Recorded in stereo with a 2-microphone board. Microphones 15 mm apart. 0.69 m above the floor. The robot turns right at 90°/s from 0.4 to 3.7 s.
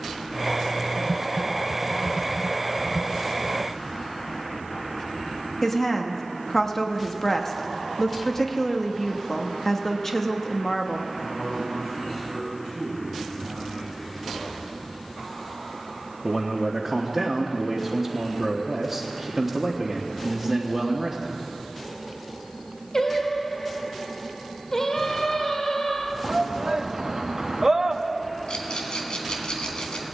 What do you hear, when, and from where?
5.6 s a woman speaking: 20° left (ahead or behind), 1.0 m
11.2 s a man speaking: 50° left (ahead or behind), 4.5 m
16.2 s a man speaking: 10° right (ahead or behind), 1.2 m
22.9 s singing: 35° left (ahead or behind), 1.4 m
26.2 s a shout: 30° right (ahead or behind), 0.7 m
28.5 s a rattle: 80° left, 2 m